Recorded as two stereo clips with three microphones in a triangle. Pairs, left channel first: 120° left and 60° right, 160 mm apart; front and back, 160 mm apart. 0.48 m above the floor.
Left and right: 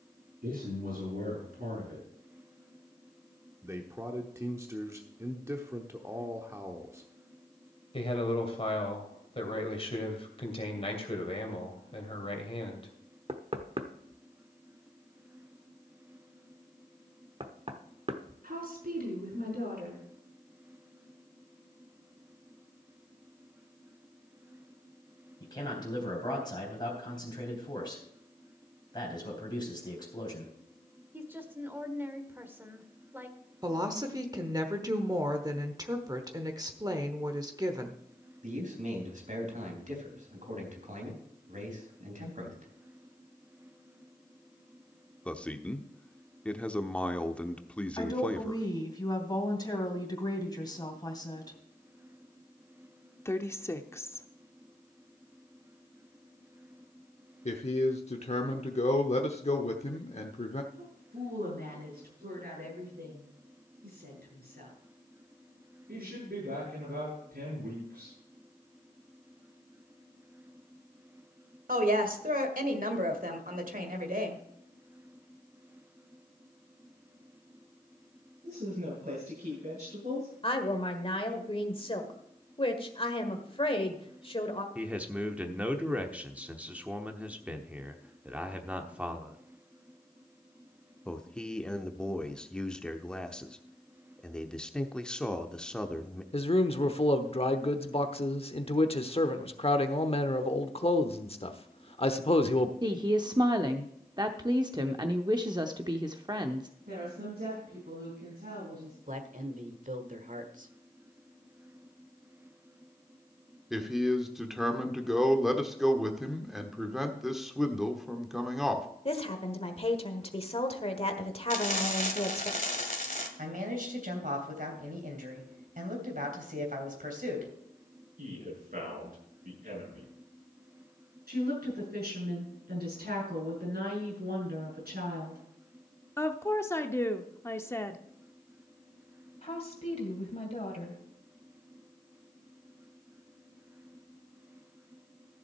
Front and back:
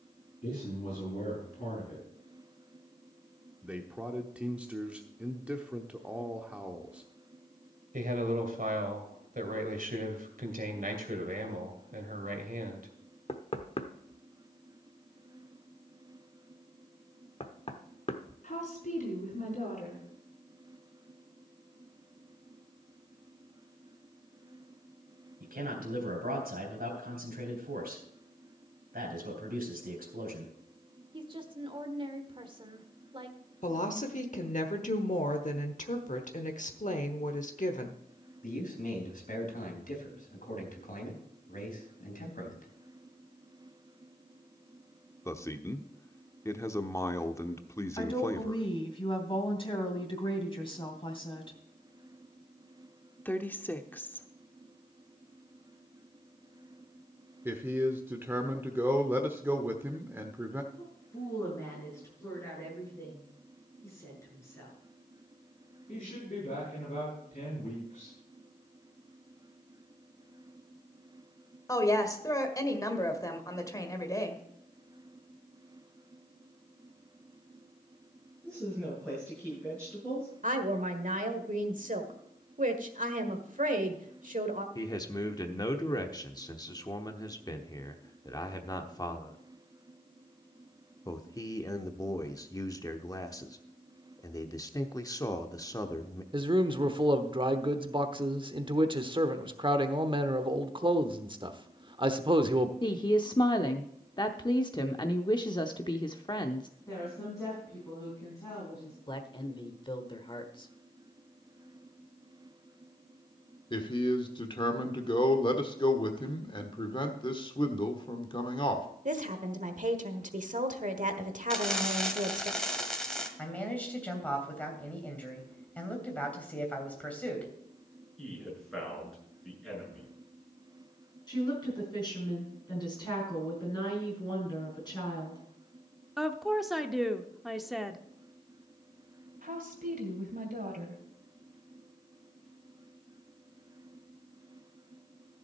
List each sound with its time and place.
0.4 s a man speaking: 50° right, 6.5 m
3.6 s a man speaking: 110° right, 0.9 m
7.9 s a man speaking: 165° left, 2.5 m
13.3 s knocking: 30° right, 0.9 m
18.4 s a woman speaking: 40° right, 5 m
25.4 s a man speaking: straight behind, 3.5 m
31.1 s a woman speaking: 135° right, 1.6 m
33.6 s a woman speaking: straight ahead, 1.0 m
38.4 s a man speaking: 30° right, 4 m
45.2 s a man speaking: 45° left, 0.8 m
48.0 s a woman speaking: 55° left, 2.5 m
53.2 s a woman speaking: 65° left, 0.8 m
57.5 s a man speaking: 110° left, 0.9 m
60.7 s a woman speaking: 75° right, 7.5 m
65.9 s a man speaking: 55° right, 7.5 m
71.7 s a woman speaking: 65° right, 1.6 m
78.4 s a woman speaking: 85° right, 7.5 m
80.4 s a woman speaking: 165° left, 1.6 m
84.8 s a man speaking: 10° left, 1.1 m
91.0 s a man speaking: 40° left, 0.8 m
96.3 s a man speaking: 140° left, 1.0 m
102.8 s a woman speaking: 30° right, 0.7 m
106.9 s a woman speaking: 70° right, 5 m
109.1 s a man speaking: 55° right, 1.4 m
113.7 s a man speaking: 25° left, 1.4 m
119.0 s a woman speaking: 160° left, 1.3 m
121.5 s frying: 85° left, 1.7 m
123.4 s a man speaking: 80° right, 3 m
128.2 s a man speaking: 90° right, 7.5 m
131.3 s a woman speaking: 65° right, 7 m
136.2 s a woman speaking: 95° left, 0.7 m
139.4 s a woman speaking: 165° left, 3 m